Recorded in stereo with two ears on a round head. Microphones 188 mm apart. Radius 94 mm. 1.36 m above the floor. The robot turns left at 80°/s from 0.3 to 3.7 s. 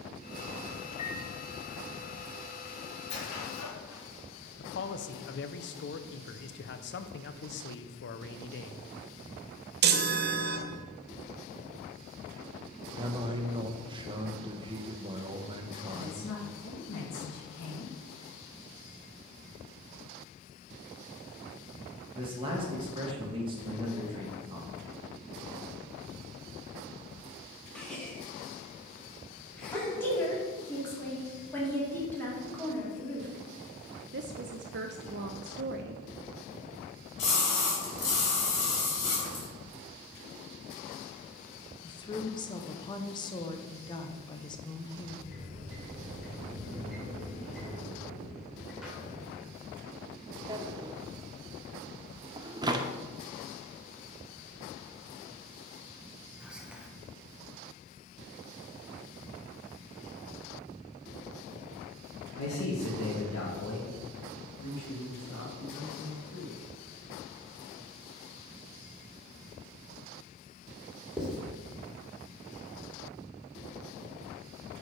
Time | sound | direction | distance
0.9 | a microwave | 150° left | 1.1 m
3.1 | a squeak | 130° left | 2 m
4.6 | a man speaking | 55° left (ahead or behind) | 0.7 m
9.8 | a chime | 50° right (ahead or behind) | 0.8 m
12.9 | a man speaking | 25° right (ahead or behind) | 0.9 m
15.9 | a woman speaking | 80° left | 2.0 m
22.1 | a man speaking | 25° right (ahead or behind) | 2 m
27.8 | a gasp | 5° left (ahead or behind) | 1.7 m
29.7 | a woman speaking | 10° left (ahead or behind) | 2.5 m
34.1 | a woman speaking | 55° right (ahead or behind) | 0.6 m
37.2 | a splash | 60° left (ahead or behind) | 3.5 m
41.8 | a woman speaking | 20° left (ahead or behind) | 0.8 m
44.9 | a sliding door | centre (ahead or behind) | 2.5 m
50.5 | a drawer | 20° right (ahead or behind) | 0.6 m
56.4 | whispering | 5° right (ahead or behind) | 0.8 m
62.4 | a man speaking | 75° left (ahead or behind) | 1.9 m
64.6 | a man speaking | 65° left (ahead or behind) | 1.8 m
71.2 | writing | 5° right (ahead or behind) | 2.5 m